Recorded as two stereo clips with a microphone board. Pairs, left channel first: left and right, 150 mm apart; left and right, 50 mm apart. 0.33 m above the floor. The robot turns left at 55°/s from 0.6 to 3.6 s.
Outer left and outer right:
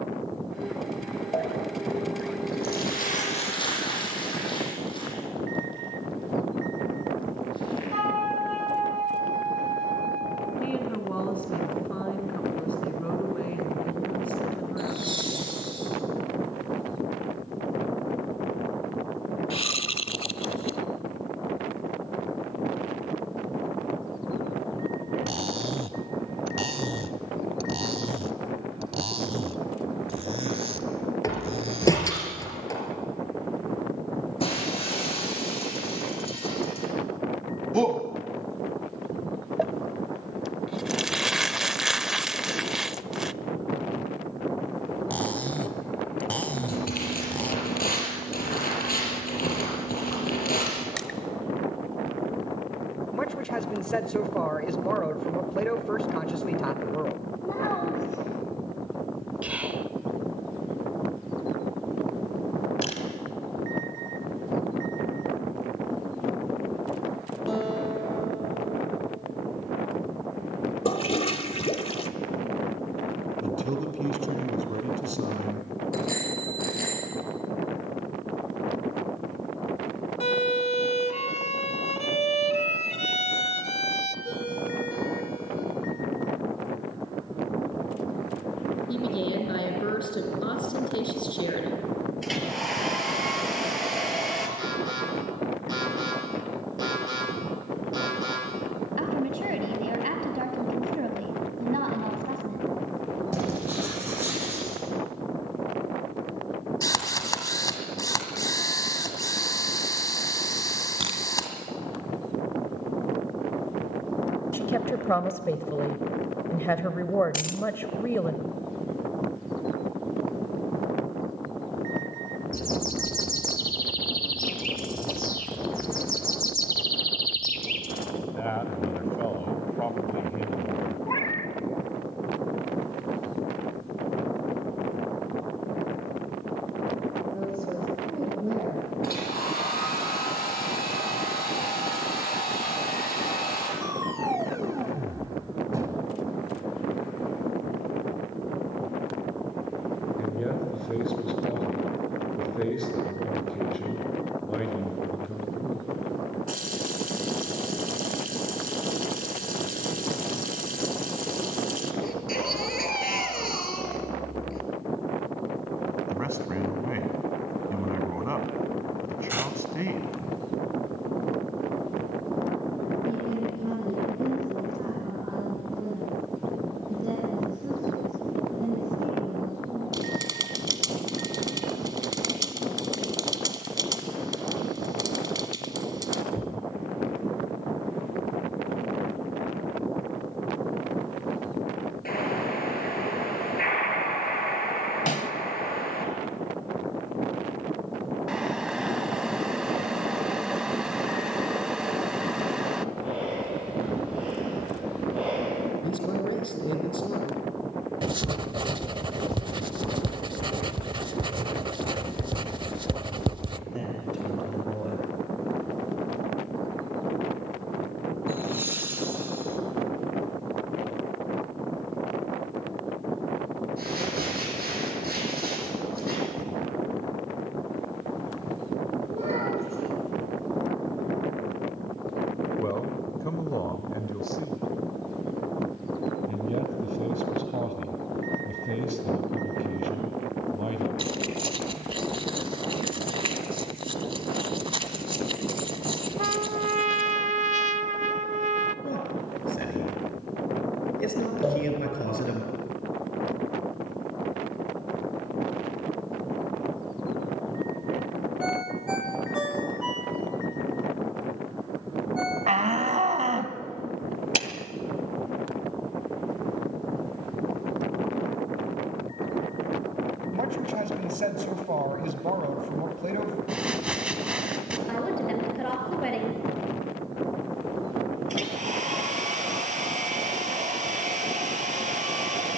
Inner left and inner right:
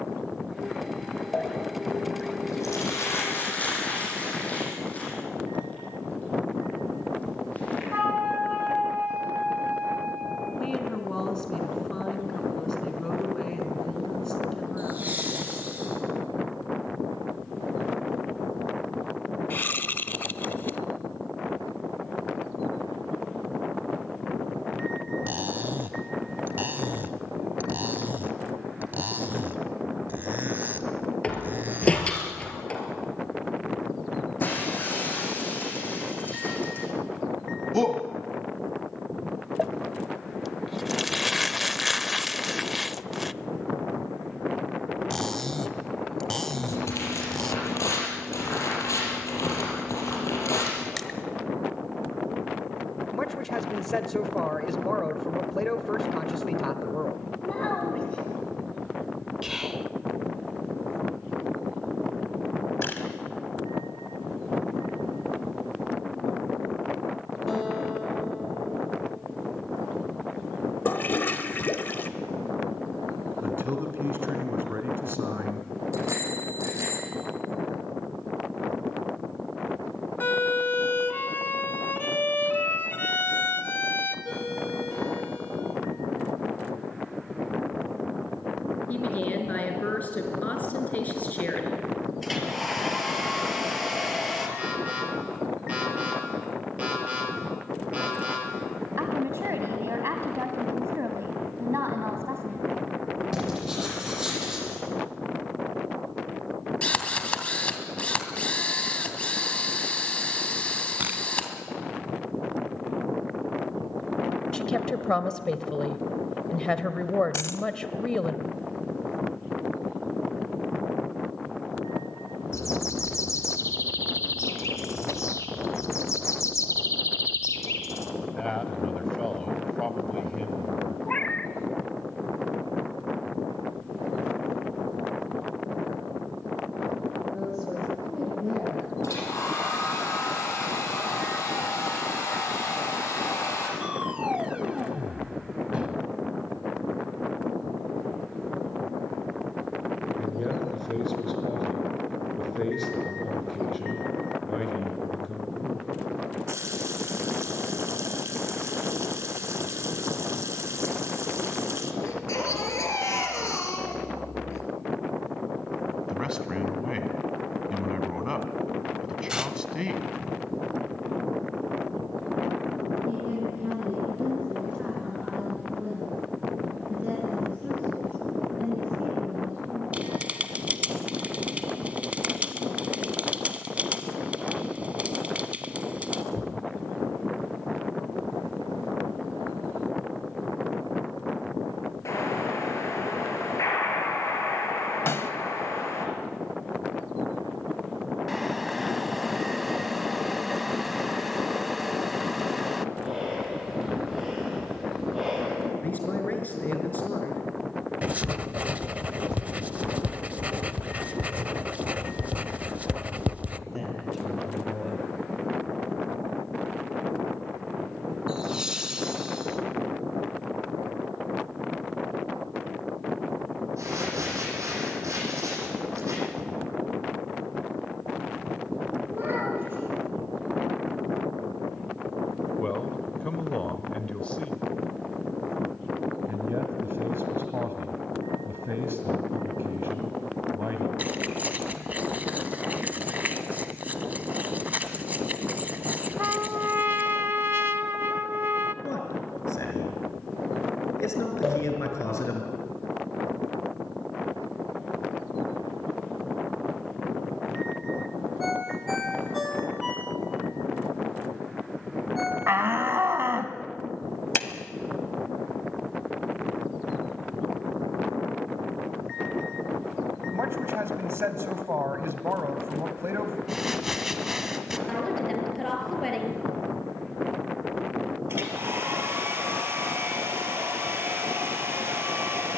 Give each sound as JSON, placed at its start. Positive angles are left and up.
{"t": 1.3, "sound": "crumpling", "side_deg": 25, "distance_m": 8.0}
{"t": 7.9, "sound": "a flute", "side_deg": -45, "distance_m": 7.5}
{"t": 10.6, "sound": "a woman speaking", "side_deg": 10, "distance_m": 4.5}
{"t": 14.8, "sound": "laughter", "side_deg": -35, "distance_m": 6.5}
{"t": 19.5, "sound": "a whoosh", "side_deg": 40, "distance_m": 0.6}
{"t": 25.3, "sound": "cutlery clinking", "side_deg": -40, "distance_m": 1.2}
{"t": 31.2, "sound": "a door slam", "side_deg": 20, "distance_m": 4.0}
{"t": 34.4, "sound": "breaking glass", "side_deg": 40, "distance_m": 6.0}
{"t": 37.7, "sound": "a shout", "side_deg": -5, "distance_m": 1.5}
{"t": 39.6, "sound": "crumpling", "side_deg": -5, "distance_m": 0.5}
{"t": 45.1, "sound": "cutlery clinking", "side_deg": 10, "distance_m": 1.1}
{"t": 46.5, "sound": "tearing paper", "side_deg": 75, "distance_m": 6.5}
{"t": 51.0, "sound": "crushing", "side_deg": 5, "distance_m": 1.3}
{"t": 53.1, "sound": "a man speaking", "side_deg": 5, "distance_m": 1.1}
{"t": 57.4, "sound": "a child speaking", "side_deg": 20, "distance_m": 2.5}
{"t": 59.4, "sound": "whispering", "side_deg": -10, "distance_m": 0.9}
{"t": 62.8, "sound": "a camera shutter", "side_deg": 45, "distance_m": 2.5}
{"t": 67.5, "sound": "a guitar", "side_deg": 0, "distance_m": 8.0}
{"t": 70.8, "sound": "a toilet flushing", "side_deg": 40, "distance_m": 1.4}
{"t": 73.4, "sound": "a man speaking", "side_deg": -50, "distance_m": 3.0}
{"t": 75.9, "sound": "a bicycle bell", "side_deg": -70, "distance_m": 8.0}
{"t": 80.2, "sound": "a violin", "side_deg": 45, "distance_m": 1.5}
{"t": 84.2, "sound": "a ringtone", "side_deg": 25, "distance_m": 5.5}
{"t": 88.9, "sound": "a woman speaking", "side_deg": 30, "distance_m": 4.5}
{"t": 92.2, "sound": "a hair dryer", "side_deg": 0, "distance_m": 5.0}
{"t": 94.6, "sound": "an alarm", "side_deg": -25, "distance_m": 9.5}
{"t": 99.0, "sound": "a woman speaking", "side_deg": -60, "distance_m": 2.0}
{"t": 103.3, "sound": "writing", "side_deg": -10, "distance_m": 9.5}
{"t": 106.8, "sound": "a drill", "side_deg": 25, "distance_m": 2.5}
{"t": 111.0, "sound": "a camera shutter", "side_deg": -35, "distance_m": 1.3}
{"t": 114.5, "sound": "a woman speaking", "side_deg": 15, "distance_m": 1.7}
{"t": 117.3, "sound": "a dropped coin", "side_deg": 65, "distance_m": 0.8}
{"t": 122.5, "sound": "a bird", "side_deg": 75, "distance_m": 2.0}
{"t": 128.2, "sound": "a man speaking", "side_deg": 15, "distance_m": 2.0}
{"t": 131.1, "sound": "a cat meowing", "side_deg": 25, "distance_m": 0.8}
{"t": 137.3, "sound": "a woman speaking", "side_deg": -10, "distance_m": 9.5}
{"t": 139.0, "sound": "a hair dryer", "side_deg": 85, "distance_m": 7.0}
{"t": 143.8, "sound": "crushing", "side_deg": -20, "distance_m": 0.8}
{"t": 150.2, "sound": "a man speaking", "side_deg": 5, "distance_m": 6.0}
{"t": 156.5, "sound": "a running tap", "side_deg": -70, "distance_m": 2.5}
{"t": 162.0, "sound": "a baby crying", "side_deg": 80, "distance_m": 4.0}
{"t": 166.1, "sound": "a man speaking", "side_deg": -15, "distance_m": 2.0}
{"t": 169.3, "sound": "tearing paper", "side_deg": -15, "distance_m": 1.1}
{"t": 173.0, "sound": "a woman speaking", "side_deg": -25, "distance_m": 5.5}
{"t": 179.9, "sound": "typing on a keyboard", "side_deg": -25, "distance_m": 1.4}
{"t": 186.3, "sound": "a thud", "side_deg": -20, "distance_m": 2.5}
{"t": 192.1, "sound": "an explosion", "side_deg": 80, "distance_m": 5.5}
{"t": 195.1, "sound": "a snare drum", "side_deg": 55, "distance_m": 1.2}
{"t": 198.3, "sound": "boiling", "side_deg": -5, "distance_m": 1.1}
{"t": 202.9, "sound": "breathing", "side_deg": -10, "distance_m": 7.5}
{"t": 205.8, "sound": "a man speaking", "side_deg": 35, "distance_m": 4.5}
{"t": 208.0, "sound": "writing", "side_deg": -30, "distance_m": 0.7}
{"t": 213.7, "sound": "a man speaking", "side_deg": -5, "distance_m": 9.0}
{"t": 218.3, "sound": "laughter", "side_deg": -15, "distance_m": 2.5}
{"t": 223.8, "sound": "crumpling", "side_deg": -85, "distance_m": 9.0}
{"t": 229.1, "sound": "a child speaking", "side_deg": -45, "distance_m": 10.0}
{"t": 232.6, "sound": "a man speaking", "side_deg": 25, "distance_m": 1.4}
{"t": 236.3, "sound": "a man speaking", "side_deg": -50, "distance_m": 2.5}
{"t": 241.0, "sound": "keys jangling", "side_deg": -35, "distance_m": 1.4}
{"t": 246.2, "sound": "a trumpet", "side_deg": -50, "distance_m": 0.8}
{"t": 248.8, "sound": "a man speaking", "side_deg": 70, "distance_m": 4.5}
{"t": 251.4, "sound": "a pop", "side_deg": 5, "distance_m": 8.5}
{"t": 258.4, "sound": "a ringtone", "side_deg": -5, "distance_m": 5.0}
{"t": 262.5, "sound": "a shout", "side_deg": -50, "distance_m": 2.5}
{"t": 264.4, "sound": "a clap", "side_deg": 40, "distance_m": 1.7}
{"t": 270.3, "sound": "a man speaking", "side_deg": -55, "distance_m": 2.5}
{"t": 273.5, "sound": "crumpling", "side_deg": -5, "distance_m": 1.8}
{"t": 274.9, "sound": "a woman speaking", "side_deg": 5, "distance_m": 5.5}
{"t": 278.3, "sound": "a hair dryer", "side_deg": -55, "distance_m": 3.5}